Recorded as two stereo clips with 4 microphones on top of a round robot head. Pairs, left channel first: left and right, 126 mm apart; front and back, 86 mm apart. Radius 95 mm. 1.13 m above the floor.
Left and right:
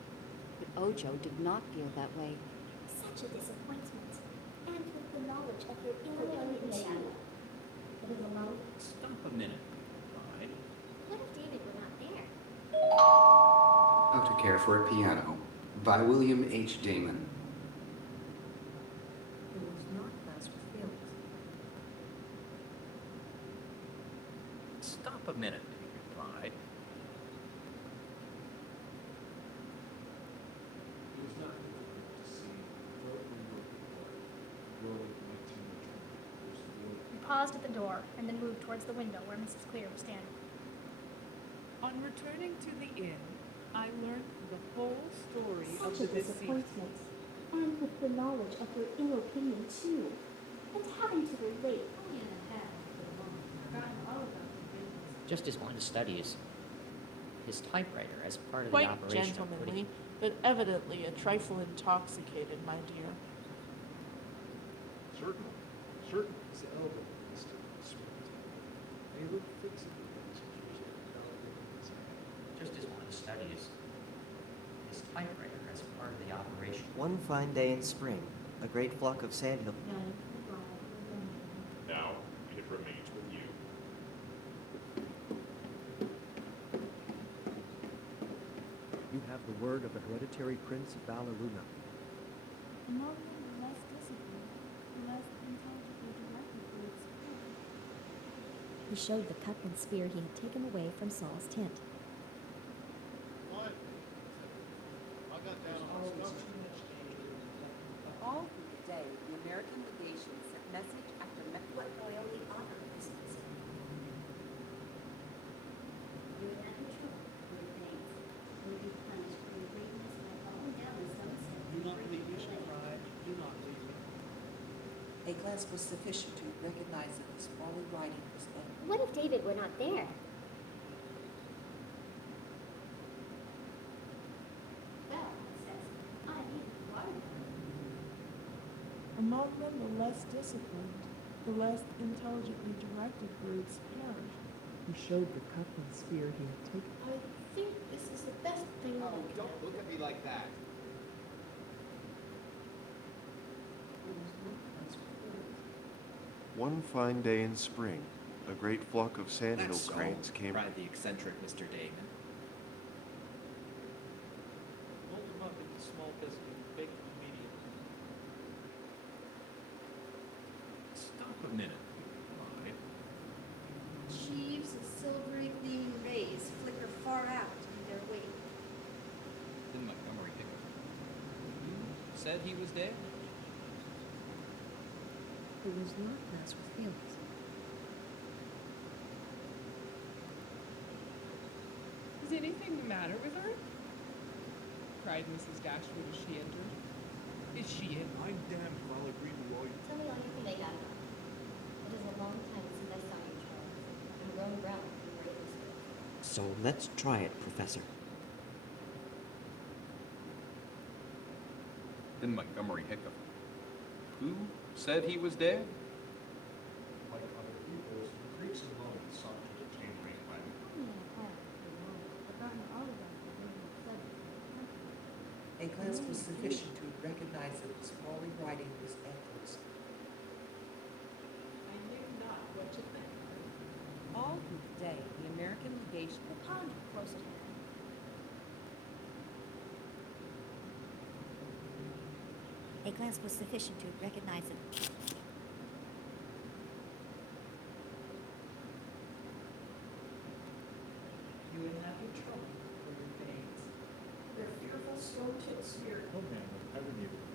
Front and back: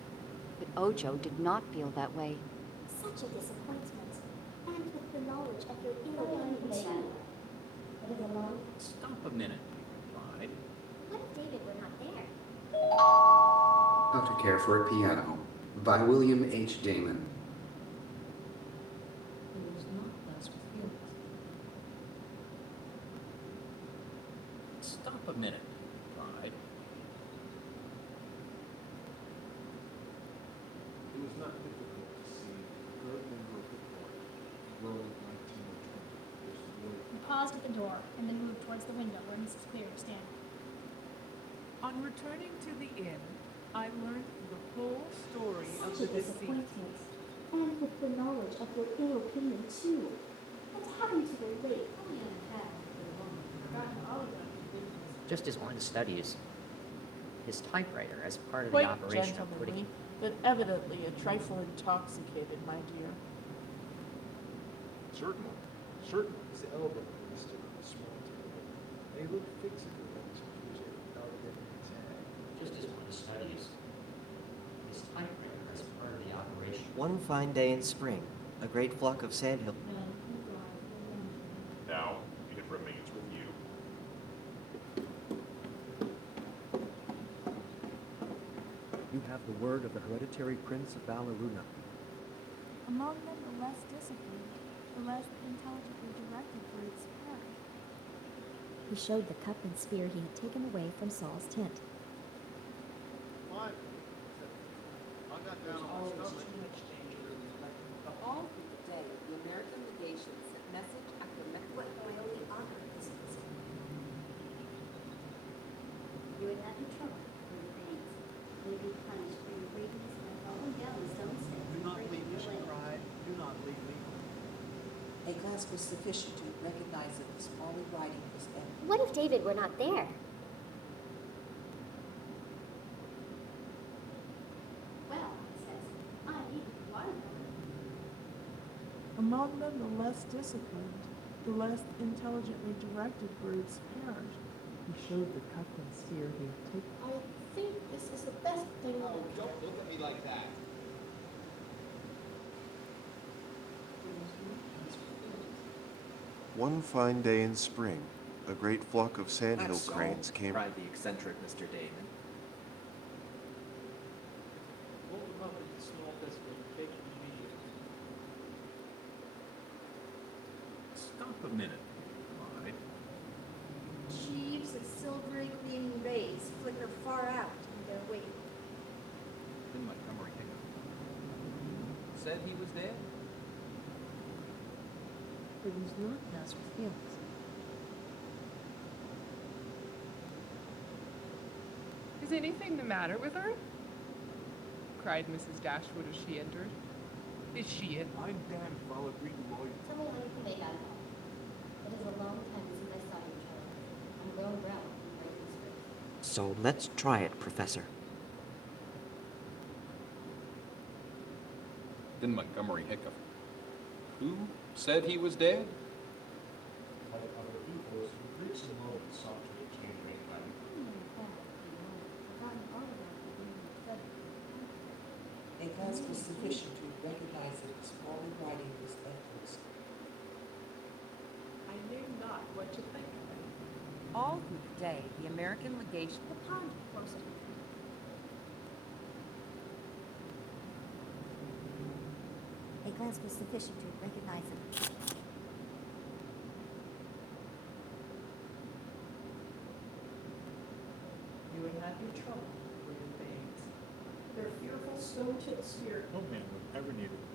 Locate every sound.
0.6 s a woman speaking: 80° left, 0.5 m
2.9 s a woman speaking: 60° right, 3.5 m
6.1 s a woman speaking: 55° right, 4 m
8.8 s a man speaking: 135° right, 1.9 m
11.0 s a woman speaking: 75° right, 3.5 m
12.7 s a chime: 40° right, 1.1 m
14.1 s a man speaking: 55° right, 4 m
19.5 s a woman speaking: 20° right, 3 m
24.8 s a man speaking: 5° right, 1.6 m
31.1 s a man speaking: 105° right, 1.8 m
37.1 s a woman speaking: 10° right, 2 m
41.8 s a woman speaking: 90° right, 1.0 m
45.6 s a woman speaking: 45° right, 2 m
52.0 s a woman speaking: 65° right, 6 m
55.3 s a man speaking: 130° right, 0.8 m
58.7 s a woman speaking: 40° right, 0.9 m
65.1 s a man speaking: 150° right, 1.1 m
66.5 s a man speaking: 100° right, 2.5 m
72.6 s a man speaking: 20° right, 6.5 m
77.0 s a man speaking: 150° right, 0.9 m
79.8 s a woman speaking: 15° right, 5 m
81.8 s a man speaking: 80° right, 3.5 m
84.7 s running footsteps: 175° left, 1.4 m; by 89.0 s 90° right, 2.5 m
89.1 s a man speaking: 175° right, 0.5 m
92.9 s a woman speaking: 120° left, 1.1 m
98.9 s a woman speaking: 135° right, 0.6 m
103.3 s a man speaking: 80° right, 2.5 m
105.6 s a woman speaking: 95° right, 6 m
108.2 s a woman speaking: 25° right, 1.7 m
111.7 s a woman speaking: 45° right, 4.5 m
116.4 s a woman speaking: 95° right, 9.5 m
121.7 s a man speaking: 125° right, 1.4 m
125.2 s a woman speaking: 40° right, 2.5 m
128.8 s a woman speaking: 155° left, 1.2 m
135.1 s a woman speaking: 60° right, 9 m
139.2 s a woman speaking: 130° right, 1.2 m
144.9 s a woman speaking: 75° right, 0.6 m
147.0 s a woman speaking: 70° right, 4 m
149.0 s a man speaking: 35° right, 3.5 m
154.0 s a woman speaking: 45° right, 5.5 m
156.6 s a man speaking: 160° left, 0.7 m
159.6 s a man speaking: 75° right, 2 m
165.1 s a man speaking: 55° right, 3 m
170.9 s a man speaking: 110° right, 1.6 m
174.1 s a woman speaking: 80° right, 2.5 m
179.7 s a man speaking: 65° right, 0.9 m
185.6 s a woman speaking: 90° right, 1.0 m
192.2 s a woman speaking: 105° left, 0.9 m
198.2 s a man speaking: 90° right, 1.2 m
199.8 s a woman speaking: 50° right, 4 m
206.2 s a man speaking: 95° left, 0.6 m
212.2 s a man speaking: straight behind, 1.2 m
217.1 s a man speaking: 30° right, 7 m
220.6 s a woman speaking: 35° right, 1.6 m
225.6 s a woman speaking: 10° right, 5 m
231.7 s a woman speaking: 100° right, 4 m
234.1 s a woman speaking: 110° left, 1.0 m
236.3 s a woman speaking: 45° right, 2 m
242.8 s a woman speaking: 60° right, 0.7 m
244.7 s scissors: 70° left, 0.5 m
251.5 s a woman speaking: 80° right, 5.5 m
254.3 s a woman speaking: 80° right, 7 m
256.1 s a man speaking: 150° right, 1.9 m